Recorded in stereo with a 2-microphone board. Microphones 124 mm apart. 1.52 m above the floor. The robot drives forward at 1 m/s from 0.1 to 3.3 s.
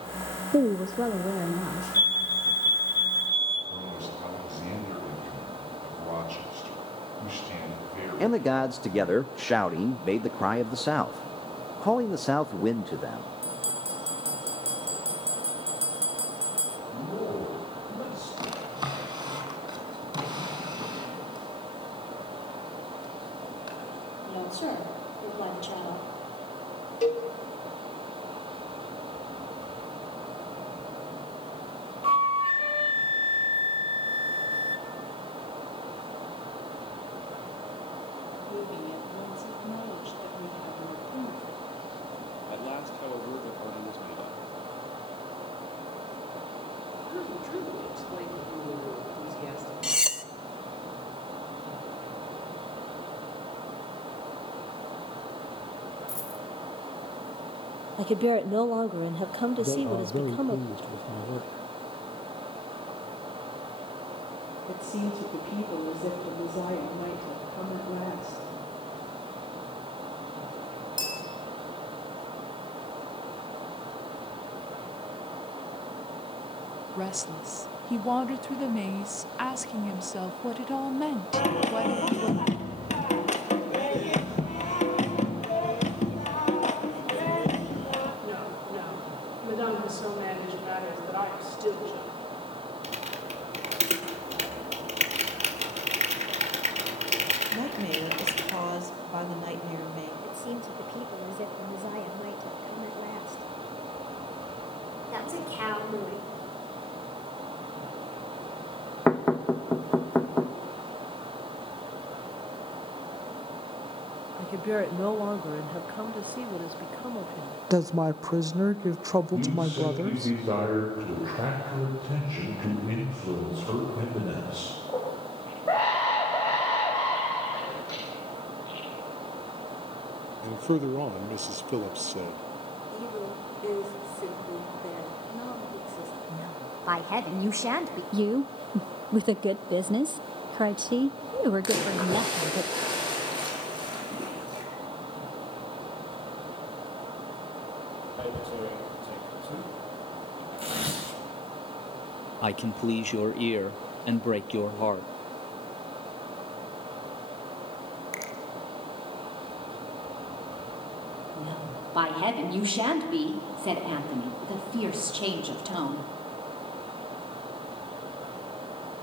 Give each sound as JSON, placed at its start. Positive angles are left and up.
{"t": 0.5, "sound": "a woman speaking", "side_deg": -45, "distance_m": 0.6}
{"t": 1.9, "sound": "a fire alarm", "side_deg": -20, "distance_m": 7.0}
{"t": 3.7, "sound": "a man speaking", "side_deg": -85, "distance_m": 9.5}
{"t": 8.2, "sound": "a man speaking", "side_deg": 0, "distance_m": 0.5}
{"t": 13.4, "sound": "a bell", "side_deg": -55, "distance_m": 1.4}
{"t": 16.9, "sound": "a man speaking", "side_deg": 30, "distance_m": 7.0}
{"t": 18.4, "sound": "a drawer", "side_deg": -35, "distance_m": 3.5}
{"t": 24.3, "sound": "a woman speaking", "side_deg": 65, "distance_m": 5.0}
{"t": 27.0, "sound": "a cowbell", "side_deg": 80, "distance_m": 3.0}
{"t": 32.0, "sound": "a flute", "side_deg": -45, "distance_m": 1.1}
{"t": 38.4, "sound": "a woman speaking", "side_deg": 65, "distance_m": 4.5}
{"t": 42.5, "sound": "a man speaking", "side_deg": 60, "distance_m": 2.5}
{"t": 47.1, "sound": "a woman speaking", "side_deg": -5, "distance_m": 5.0}
{"t": 49.8, "sound": "cutlery clinking", "side_deg": -5, "distance_m": 0.7}
{"t": 56.1, "sound": "a dropped coin", "side_deg": -5, "distance_m": 1.6}
{"t": 58.0, "sound": "a woman speaking", "side_deg": -50, "distance_m": 0.8}
{"t": 59.6, "sound": "a man speaking", "side_deg": 50, "distance_m": 1.2}
{"t": 64.7, "sound": "a woman speaking", "side_deg": 70, "distance_m": 4.0}
{"t": 71.0, "sound": "a bell", "side_deg": -35, "distance_m": 7.5}
{"t": 77.0, "sound": "a woman speaking", "side_deg": 0, "distance_m": 0.6}
{"t": 81.3, "sound": "singing", "side_deg": 70, "distance_m": 1.7}
{"t": 88.2, "sound": "a woman speaking", "side_deg": -45, "distance_m": 9.0}
{"t": 92.8, "sound": "typing on a keyboard", "side_deg": -65, "distance_m": 2.5}
{"t": 97.5, "sound": "a woman speaking", "side_deg": -60, "distance_m": 3.0}
{"t": 100.2, "sound": "a woman speaking", "side_deg": -85, "distance_m": 2.5}
{"t": 105.1, "sound": "a woman speaking", "side_deg": -20, "distance_m": 6.0}
{"t": 109.1, "sound": "knocking", "side_deg": 10, "distance_m": 1.7}
{"t": 114.4, "sound": "a woman speaking", "side_deg": -15, "distance_m": 1.1}
{"t": 117.7, "sound": "a woman speaking", "side_deg": -30, "distance_m": 0.7}
{"t": 119.3, "sound": "a man speaking", "side_deg": -40, "distance_m": 8.0}
{"t": 124.9, "sound": "a scream", "side_deg": 30, "distance_m": 7.5}
{"t": 130.4, "sound": "a man speaking", "side_deg": -70, "distance_m": 0.7}
{"t": 132.9, "sound": "a woman speaking", "side_deg": 20, "distance_m": 3.5}
{"t": 136.3, "sound": "a woman speaking", "side_deg": -25, "distance_m": 1.4}
{"t": 138.1, "sound": "a woman speaking", "side_deg": -40, "distance_m": 0.5}
{"t": 141.6, "sound": "a splash", "side_deg": -40, "distance_m": 6.5}
{"t": 148.2, "sound": "tearing paper", "side_deg": -50, "distance_m": 5.5}
{"t": 152.4, "sound": "a man speaking", "side_deg": 65, "distance_m": 0.7}
{"t": 158.1, "sound": "a finger snap", "side_deg": 30, "distance_m": 2.0}
{"t": 161.3, "sound": "a woman speaking", "side_deg": -45, "distance_m": 4.0}